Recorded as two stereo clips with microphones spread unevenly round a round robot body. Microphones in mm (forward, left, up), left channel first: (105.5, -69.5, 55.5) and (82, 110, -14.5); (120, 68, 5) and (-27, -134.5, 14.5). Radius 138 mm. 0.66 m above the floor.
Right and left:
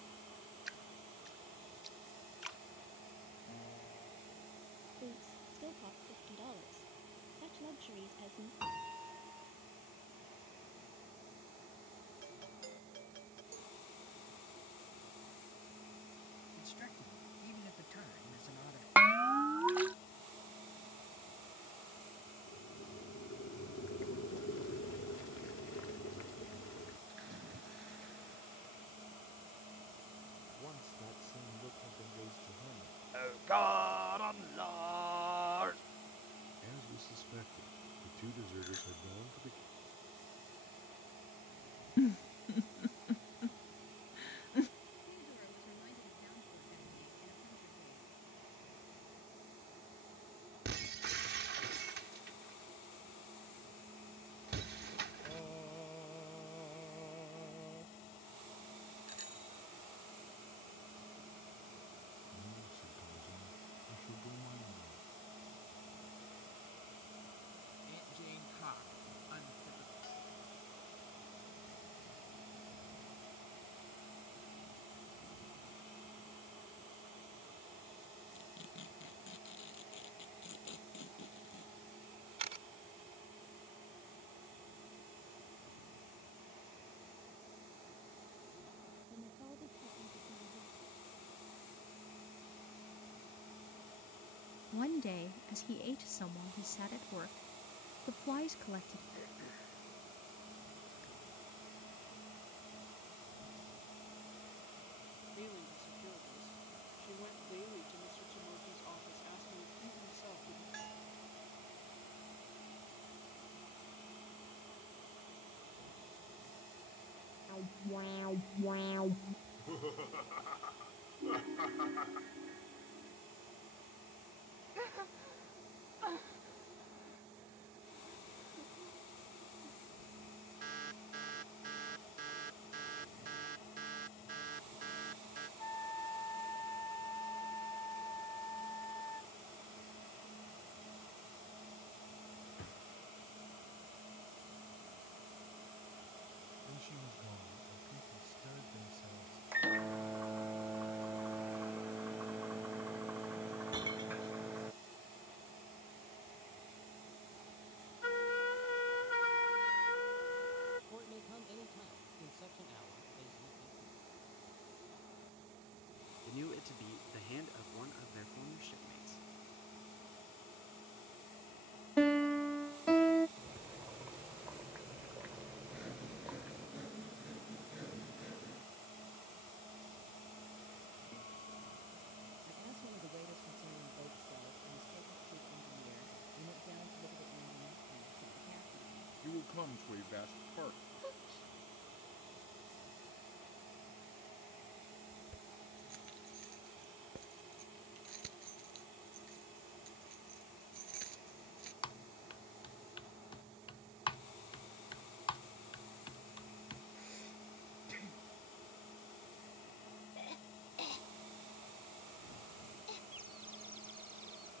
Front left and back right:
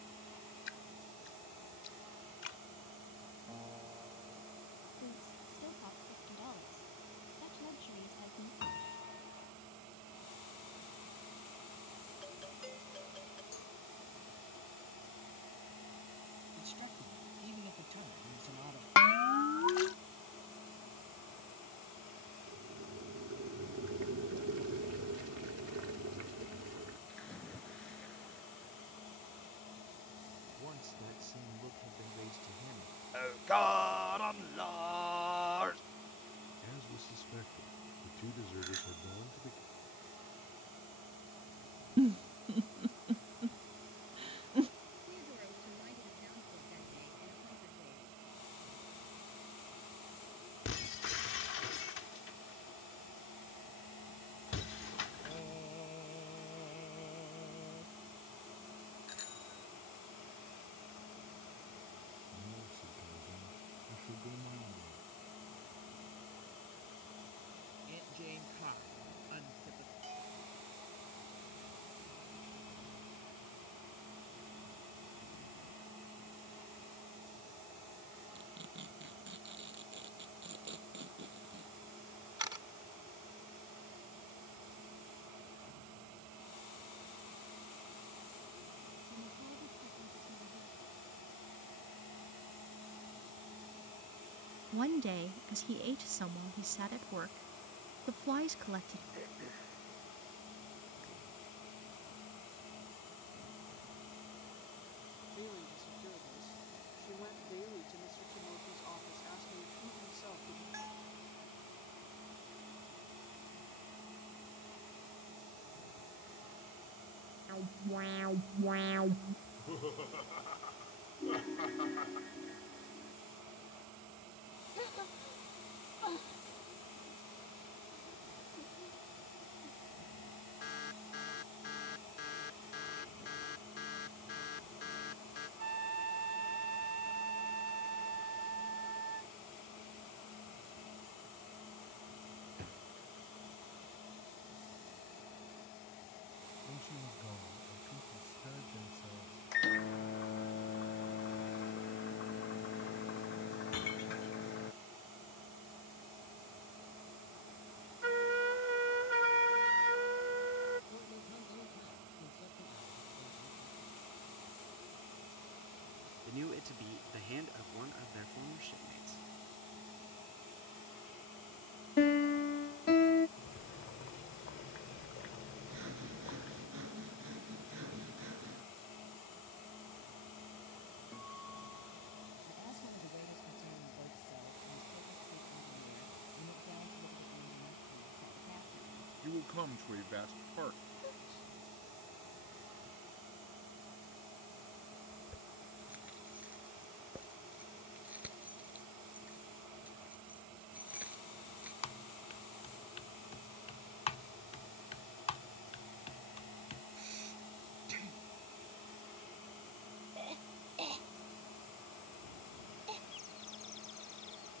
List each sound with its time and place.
0.7 s dripping: 15° left
3.5 s a guitar: 50° right
5.0 s a woman speaking: 45° left
8.6 s a piano: 15° left
12.2 s a doorbell: 145° left
13.5 s a cowbell: 85° left
16.6 s a man speaking: 60° right
19.0 s a bell: 20° left
22.5 s boiling: 110° right
27.1 s a splash: 140° left
30.6 s a man speaking: 170° right
33.1 s singing: 145° left
36.6 s a man speaking: 100° left
38.6 s a bicycle bell: 125° right
42.0 s a giggle: 70° right
45.1 s a woman speaking: 75° right
50.6 s breaking glass: 100° left
55.2 s singing: 5° right
59.1 s a bicycle bell: 45° left
62.3 s a man speaking: 75° right
67.9 s a woman speaking: 70° right
70.0 s a bell: 65° right
78.3 s tearing paper: 80° right
82.4 s a camera shutter: 155° left
89.1 s a woman speaking: straight behind
94.7 s a woman speaking: 130° right
99.1 s throat clearing: 75° right
105.3 s a woman speaking: 20° right
110.7 s a bell: 155° left
117.5 s an alarm: 165° right
119.4 s laughter: 10° right
121.2 s a ringtone: 140° left
124.8 s a gasp: 95° left
130.6 s an alarm: 105° left
135.6 s a flute: 130° right
142.6 s a thud: 75° right
146.7 s a man speaking: 135° left
149.5 s a microwave: 45° left
153.7 s breaking glass: 30° left
158.0 s a flute: 80° right
160.9 s a man speaking: 5° left
166.3 s a man speaking: 100° right
172.0 s a piano: 20° left
173.4 s boiling: 15° left
175.7 s sawing: 170° right
181.1 s a guitar: 40° right
182.5 s a woman speaking: 70° left
189.2 s a man speaking: 130° right
191.0 s a gasp: 5° left
195.1 s keys jangling: 150° left
201.8 s typing on a keyboard: 15° right
206.9 s breathing: 165° right
210.2 s a cough: 65° right
213.1 s a bird: 15° left